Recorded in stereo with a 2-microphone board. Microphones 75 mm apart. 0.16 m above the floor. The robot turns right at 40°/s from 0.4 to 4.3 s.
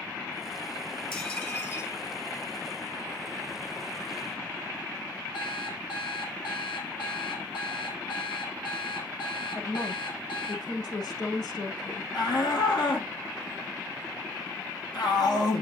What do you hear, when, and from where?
1.1 s dishes clattering: straight ahead, 2.5 m; by 1.9 s 35° left, 2.5 m
5.3 s an alarm clock: 70° left (ahead or behind), 2.5 m
9.6 s a woman speaking: 60° left (ahead or behind), 8 m
12.1 s a shout: 70° left (ahead or behind), 3.5 m